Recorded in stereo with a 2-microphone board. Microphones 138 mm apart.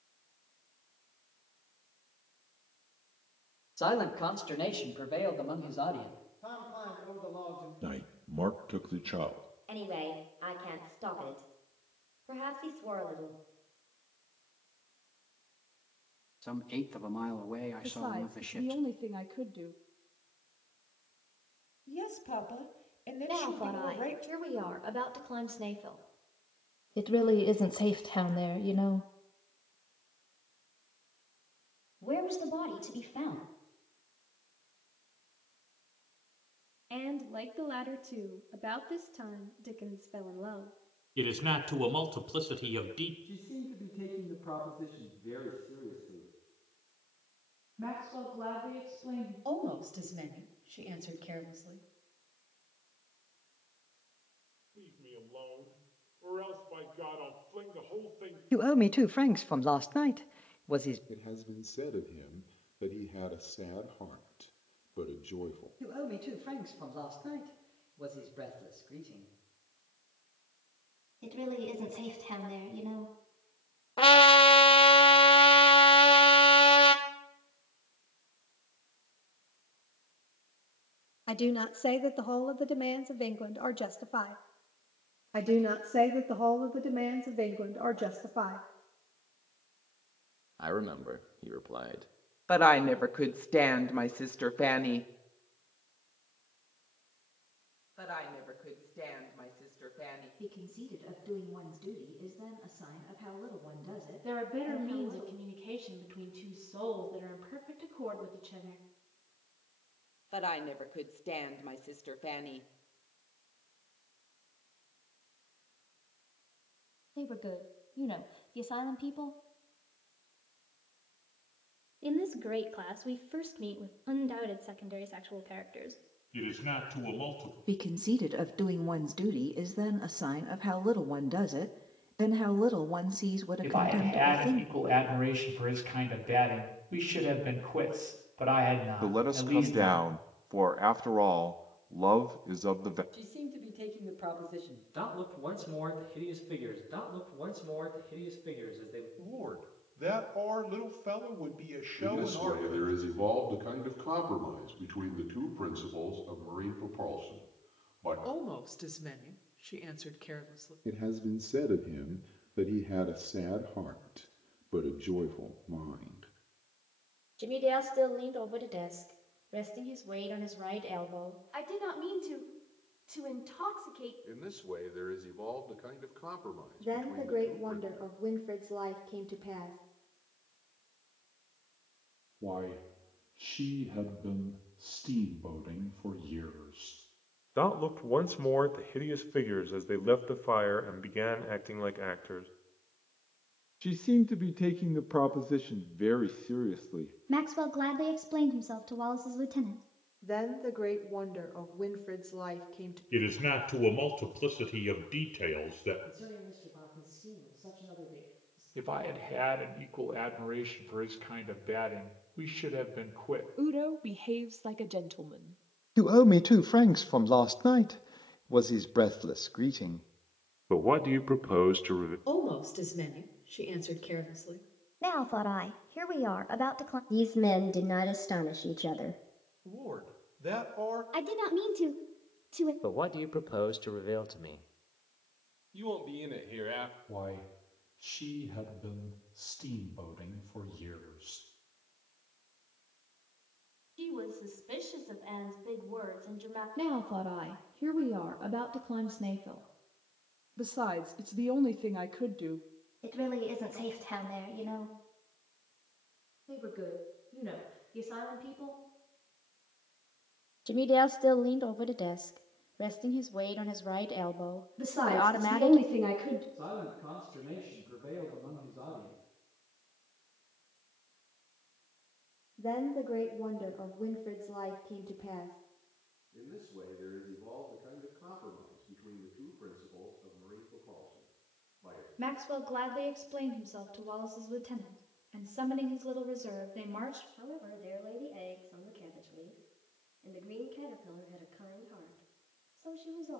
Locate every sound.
3.8 s a man speaking: 30° left (ahead or behind), 2.5 m; by 6.1 s 40° left (ahead or behind), 4 m
6.4 s a man speaking: 25° left (ahead or behind), 5.5 m
7.8 s a man speaking: 50° right (ahead or behind), 0.8 m
9.7 s a woman speaking: 60° right (ahead or behind), 2.5 m
16.4 s a man speaking: 5° left (ahead or behind), 1.7 m
17.8 s a woman speaking: 40° right (ahead or behind), 1.1 m
21.9 s a woman speaking: 70° left (ahead or behind), 2 m
23.3 s a woman speaking: 50° right (ahead or behind), 2.5 m
27.0 s a woman speaking: 40° left (ahead or behind), 1.0 m
32.0 s a woman speaking: 65° left (ahead or behind), 4.5 m
36.9 s a woman speaking: 60° right (ahead or behind), 1.6 m
41.2 s a man speaking: 50° right (ahead or behind), 1.8 m
43.2 s a man speaking: 20° left (ahead or behind), 8 m
47.8 s a woman speaking: 25° right (ahead or behind), 8 m
49.5 s a woman speaking: 70° right (ahead or behind), 3.5 m
54.8 s a man speaking: 65° right (ahead or behind), 2 m
58.5 s a man speaking: 10° left (ahead or behind), 0.5 m
61.1 s a man speaking: 60° left (ahead or behind), 1.2 m
65.8 s a man speaking: 40° right (ahead or behind), 7.5 m
71.2 s a woman speaking: 75° right (ahead or behind), 6.5 m
74.0 s a trumpet: 45° left (ahead or behind), 1.6 m
81.3 s a woman speaking: 45° left (ahead or behind), 0.9 m
85.3 s a woman speaking: 55° right (ahead or behind), 1.4 m
90.6 s a man speaking: 35° right (ahead or behind), 0.8 m
92.5 s a woman speaking: 15° left (ahead or behind), 1.0 m
98.0 s a woman speaking: 5° left (ahead or behind), 9 m
100.4 s a woman speaking: 40° right (ahead or behind), 8 m
104.2 s a woman speaking: 60° right (ahead or behind), 6.5 m
110.3 s a woman speaking: 55° left (ahead or behind), 1.1 m
117.2 s a woman speaking: 45° left (ahead or behind), 1.3 m
122.0 s a woman speaking: 50° right (ahead or behind), 1.3 m
126.3 s a man speaking: 65° left (ahead or behind), 4.5 m
127.7 s a woman speaking: 35° right (ahead or behind), 1.2 m
133.6 s a man speaking: 80° right, 4 m
139.0 s a man speaking: 30° right (ahead or behind), 0.8 m
143.1 s a man speaking: 55° right (ahead or behind), 2.5 m
144.9 s a man speaking: 50° right (ahead or behind), 6.5 m
146.9 s a man speaking: 40° right (ahead or behind), 8.5 m
149.2 s a man speaking: 75° right (ahead or behind), 2.5 m
152.0 s a man speaking: 70° right (ahead or behind), 6 m
158.2 s a woman speaking: 5° left (ahead or behind), 1.9 m
160.8 s a man speaking: 60° right (ahead or behind), 1.0 m
167.4 s a woman speaking: 55° right (ahead or behind), 3.5 m
171.5 s a woman speaking: 5° right (ahead or behind), 4 m
174.2 s a man speaking: 5° right (ahead or behind), 2.5 m
176.8 s a woman speaking: 35° right (ahead or behind), 2.5 m
182.4 s a man speaking: 40° right (ahead or behind), 1.8 m
187.6 s a man speaking: 15° left (ahead or behind), 0.9 m
193.8 s a man speaking: 10° left (ahead or behind), 0.7 m
197.3 s a woman speaking: 35° right (ahead or behind), 1.2 m
200.2 s a woman speaking: 5° left (ahead or behind), 2.5 m
203.1 s a man speaking: 75° left (ahead or behind), 2.5 m
206.1 s a man speaking: 30° right (ahead or behind), 10 m
208.8 s a man speaking: 45° right (ahead or behind), 2 m
213.6 s a woman speaking: 55° right (ahead or behind), 0.7 m
216.0 s a man speaking: 35° left (ahead or behind), 0.6 m
220.7 s a man speaking: 15° right (ahead or behind), 0.8 m
222.3 s a woman speaking: 60° left (ahead or behind), 2 m
225.0 s a woman speaking: 20° left (ahead or behind), 0.9 m
227.1 s a woman speaking: 25° left (ahead or behind), 0.9 m
229.7 s a man speaking: 50° right (ahead or behind), 2.5 m
231.1 s a woman speaking: 50° right (ahead or behind), 1.4 m
232.8 s a man speaking: 35° left (ahead or behind), 0.7 m
235.7 s a man speaking: 55° right (ahead or behind), 1.7 m
237.1 s a man speaking: 30° left (ahead or behind), 4.5 m
244.0 s a woman speaking: 65° right (ahead or behind), 3 m
246.8 s a woman speaking: 50° right (ahead or behind), 1.4 m
250.6 s a woman speaking: 40° right (ahead or behind), 1.5 m
253.0 s a woman speaking: 15° right (ahead or behind), 5 m
256.5 s a woman speaking: 5° right (ahead or behind), 8 m
260.7 s a woman speaking: 35° left (ahead or behind), 1.1 m
264.8 s a woman speaking: 40° right (ahead or behind), 10 m
266.5 s a man speaking: 30° right (ahead or behind), 7 m
272.6 s a woman speaking: 30° left (ahead or behind), 2 m
276.3 s a man speaking: 25° right (ahead or behind), 10 m
282.2 s a woman speaking: 70° right (ahead or behind), 3 m
287.4 s a woman speaking: 60° right (ahead or behind), 6.5 m